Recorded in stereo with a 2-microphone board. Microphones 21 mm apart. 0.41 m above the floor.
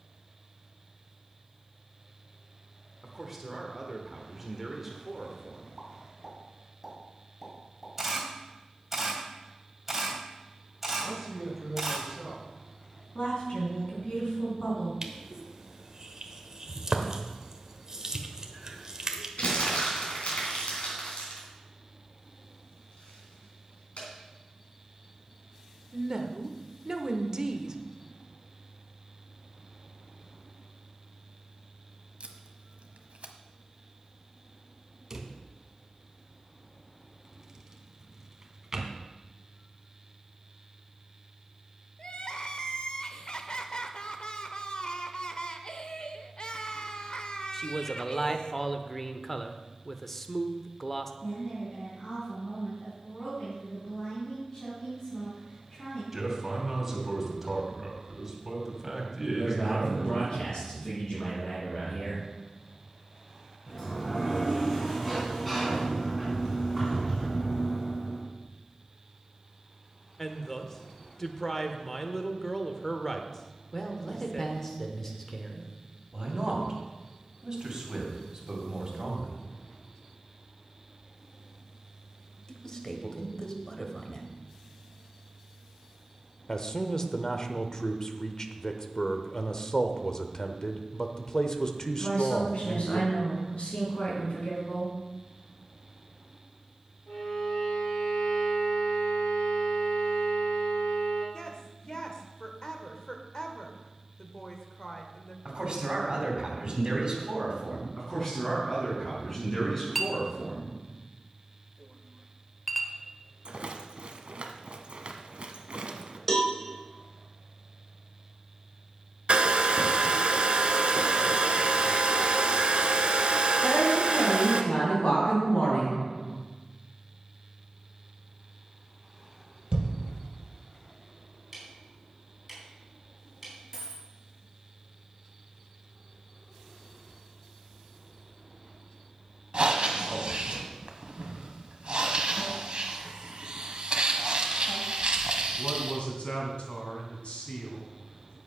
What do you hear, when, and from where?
3.0 s a man speaking: 10° right (ahead or behind), 1.3 m
5.8 s a pop: 5° right (ahead or behind), 3 m
8.0 s a camera shutter: 10° right (ahead or behind), 3 m
11.0 s a man speaking: 10° right (ahead or behind), 4 m
13.2 s a woman speaking: 50° left (ahead or behind), 4.5 m
15.0 s crushing: 30° right (ahead or behind), 1.1 m
19.4 s crumpling: 75° left (ahead or behind), 3.5 m
25.9 s a woman speaking: 30° right (ahead or behind), 1.0 m
32.2 s tape being pulled: 80° right, 1.0 m
35.1 s a drawer: 25° right (ahead or behind), 1.3 m
42.0 s crying: 45° left (ahead or behind), 0.7 m
47.5 s a man speaking: 15° left (ahead or behind), 0.7 m
51.2 s a woman speaking: 30° left (ahead or behind), 4 m
56.1 s a man speaking: 15° right (ahead or behind), 2.5 m
59.4 s a man speaking: 40° left (ahead or behind), 4 m
63.7 s a sliding door: 15° left (ahead or behind), 3.5 m
70.2 s a woman speaking: 15° left (ahead or behind), 0.9 m
73.7 s a man speaking: 20° left (ahead or behind), 1.4 m
76.1 s a man speaking: 40° right (ahead or behind), 2.5 m
82.5 s a man speaking: 30° left (ahead or behind), 1.6 m
86.5 s a man speaking: 30° left (ahead or behind), 0.9 m
92.0 s a woman speaking: 75° left (ahead or behind), 3.5 m
97.1 s a violin: 65° left (ahead or behind), 5.5 m
101.3 s a woman speaking: 35° left (ahead or behind), 1.5 m
105.5 s a man speaking: 35° right (ahead or behind), 3 m
108.0 s a man speaking: 20° left (ahead or behind), 5.5 m
110.0 s a clink: 10° left (ahead or behind), 1.0 m
113.5 s a rattle: 60° right (ahead or behind), 0.9 m
116.3 s a cowbell: 20° left (ahead or behind), 1.9 m
119.3 s a hair dryer: 60° right (ahead or behind), 0.7 m
123.6 s a woman speaking: 70° left (ahead or behind), 3.5 m
129.7 s a thud: 50° right (ahead or behind), 2.5 m
131.5 s ticking: centre (ahead or behind), 4 m
133.7 s a dropped coin: 15° right (ahead or behind), 3.5 m
139.5 s breathing: 55° right (ahead or behind), 1.3 m
145.6 s a man speaking: 65° left (ahead or behind), 2.5 m